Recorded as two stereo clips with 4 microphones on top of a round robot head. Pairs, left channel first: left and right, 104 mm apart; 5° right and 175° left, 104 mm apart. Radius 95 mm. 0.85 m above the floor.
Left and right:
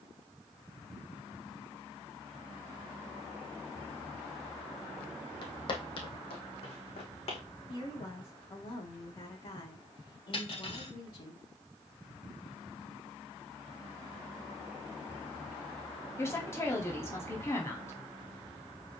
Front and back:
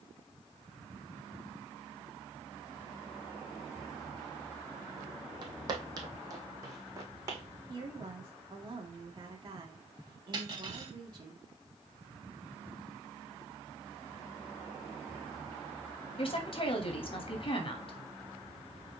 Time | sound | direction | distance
5.4 | footsteps | 130° left | 1.9 m
7.7 | a woman speaking | 125° left | 2.5 m
10.3 | cutlery clinking | 125° left | 2.5 m
16.2 | a woman speaking | 20° left | 2.5 m